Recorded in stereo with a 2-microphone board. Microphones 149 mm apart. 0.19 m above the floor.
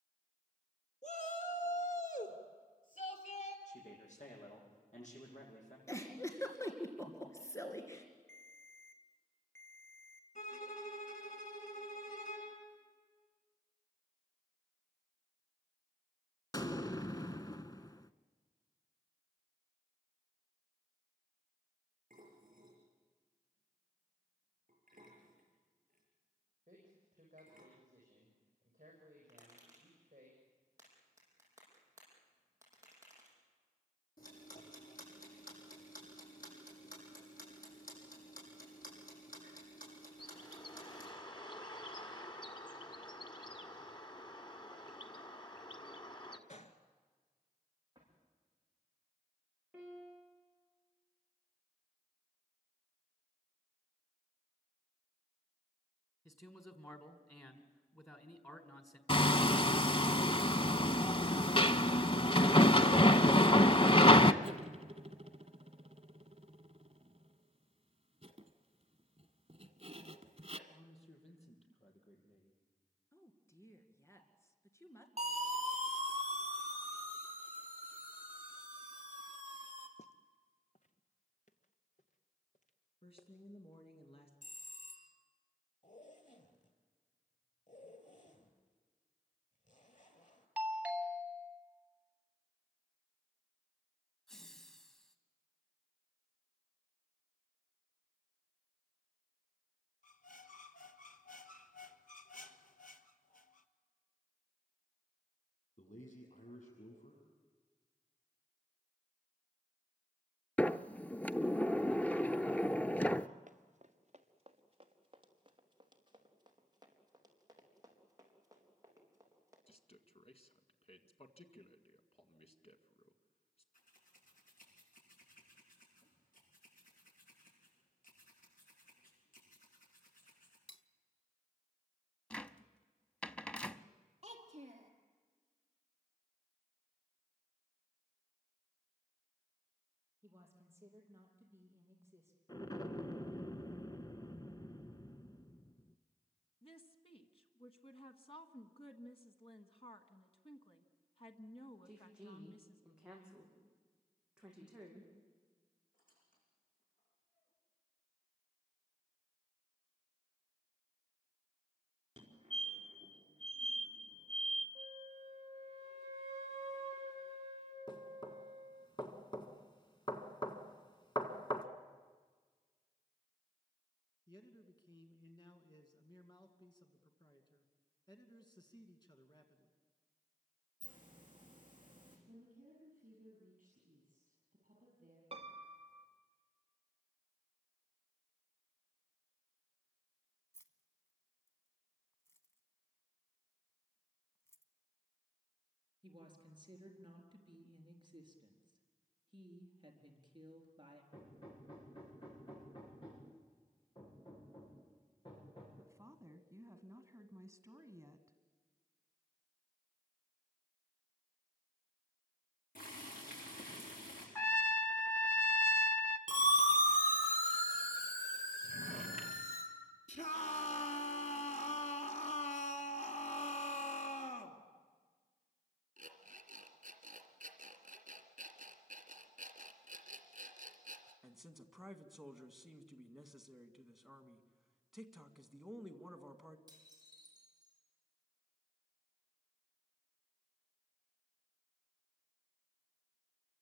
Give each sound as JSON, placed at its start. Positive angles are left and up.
{"t": 1.0, "sound": "a shout", "side_deg": 60, "distance_m": 2.5}
{"t": 3.6, "sound": "a man speaking", "side_deg": 55, "distance_m": 8.0}
{"t": 5.9, "sound": "a giggle", "side_deg": 20, "distance_m": 3.0}
{"t": 8.3, "sound": "a ringtone", "side_deg": 15, "distance_m": 2.5}
{"t": 10.3, "sound": "a violin", "side_deg": 70, "distance_m": 9.0}
{"t": 16.5, "sound": "an explosion", "side_deg": 25, "distance_m": 0.7}
{"t": 22.1, "sound": "dishes clattering", "side_deg": -70, "distance_m": 9.5}
{"t": 26.7, "sound": "a man speaking", "side_deg": -60, "distance_m": 7.0}
{"t": 29.3, "sound": "tapping", "side_deg": -20, "distance_m": 7.5}
{"t": 34.2, "sound": "ticking", "side_deg": 80, "distance_m": 6.5}
{"t": 40.2, "sound": "a bird", "side_deg": 35, "distance_m": 1.7}
{"t": 46.5, "sound": "a gunshot", "side_deg": 55, "distance_m": 1.7}
{"t": 48.0, "sound": "a drawer", "side_deg": -30, "distance_m": 9.5}
{"t": 49.7, "sound": "a piano", "side_deg": -10, "distance_m": 8.5}
{"t": 56.2, "sound": "a man speaking", "side_deg": 20, "distance_m": 1.6}
{"t": 59.1, "sound": "hammering", "side_deg": 40, "distance_m": 0.8}
{"t": 64.4, "sound": "cutlery clinking", "side_deg": -50, "distance_m": 1.2}
{"t": 70.7, "sound": "a man speaking", "side_deg": 45, "distance_m": 5.0}
{"t": 73.1, "sound": "a woman speaking", "side_deg": 20, "distance_m": 2.5}
{"t": 75.2, "sound": "a siren", "side_deg": -50, "distance_m": 6.0}
{"t": 80.0, "sound": "footsteps", "side_deg": 50, "distance_m": 0.7}
{"t": 83.0, "sound": "a woman speaking", "side_deg": 45, "distance_m": 2.5}
{"t": 84.4, "sound": "a bell", "side_deg": -70, "distance_m": 3.0}
{"t": 85.8, "sound": "a zipper", "side_deg": 60, "distance_m": 3.0}
{"t": 90.6, "sound": "a doorbell", "side_deg": -10, "distance_m": 1.7}
{"t": 94.3, "sound": "laughter", "side_deg": 5, "distance_m": 1.0}
{"t": 100.0, "sound": "a squeak", "side_deg": 75, "distance_m": 1.1}
{"t": 105.8, "sound": "a man speaking", "side_deg": 65, "distance_m": 8.0}
{"t": 110.6, "sound": "a sliding door", "side_deg": 10, "distance_m": 0.6}
{"t": 113.5, "sound": "running footsteps", "side_deg": -60, "distance_m": 2.0}
{"t": 119.7, "sound": "a man speaking", "side_deg": 45, "distance_m": 1.9}
{"t": 123.7, "sound": "scissors", "side_deg": 70, "distance_m": 9.5}
{"t": 130.7, "sound": "cutlery clinking", "side_deg": 40, "distance_m": 0.9}
{"t": 132.3, "sound": "a cupboard door", "side_deg": 10, "distance_m": 0.7}
{"t": 134.2, "sound": "a child speaking", "side_deg": -50, "distance_m": 3.0}
{"t": 140.2, "sound": "a woman speaking", "side_deg": -20, "distance_m": 5.5}
{"t": 142.5, "sound": "an explosion", "side_deg": 30, "distance_m": 1.0}
{"t": 146.6, "sound": "a woman speaking", "side_deg": 45, "distance_m": 1.5}
{"t": 151.8, "sound": "a woman speaking", "side_deg": -5, "distance_m": 8.0}
{"t": 155.9, "sound": "a squeak", "side_deg": 70, "distance_m": 8.0}
{"t": 162.2, "sound": "a fire alarm", "side_deg": -40, "distance_m": 4.5}
{"t": 164.8, "sound": "a flute", "side_deg": -55, "distance_m": 6.5}
{"t": 167.9, "sound": "knocking", "side_deg": 30, "distance_m": 1.5}
{"t": 174.3, "sound": "a man speaking", "side_deg": 30, "distance_m": 2.5}
{"t": 180.8, "sound": "a hiss", "side_deg": -35, "distance_m": 6.0}
{"t": 182.3, "sound": "a woman speaking", "side_deg": -65, "distance_m": 6.0}
{"t": 185.3, "sound": "a piano", "side_deg": -45, "distance_m": 2.5}
{"t": 190.5, "sound": "keys jangling", "side_deg": 20, "distance_m": 1.0}
{"t": 196.0, "sound": "a woman speaking", "side_deg": -35, "distance_m": 4.0}
{"t": 201.1, "sound": "hammering", "side_deg": 35, "distance_m": 9.5}
{"t": 205.8, "sound": "a woman speaking", "side_deg": -20, "distance_m": 1.7}
{"t": 212.8, "sound": "boiling", "side_deg": 80, "distance_m": 9.0}
{"t": 214.3, "sound": "a trumpet", "side_deg": 20, "distance_m": 0.9}
{"t": 216.3, "sound": "a siren", "side_deg": -70, "distance_m": 5.5}
{"t": 218.6, "sound": "a drawer", "side_deg": 65, "distance_m": 2.5}
{"t": 220.1, "sound": "a scream", "side_deg": 55, "distance_m": 2.5}
{"t": 226.0, "sound": "an alarm clock", "side_deg": -70, "distance_m": 2.0}
{"t": 231.2, "sound": "a man speaking", "side_deg": -5, "distance_m": 1.9}
{"t": 236.7, "sound": "dishes clattering", "side_deg": -30, "distance_m": 4.5}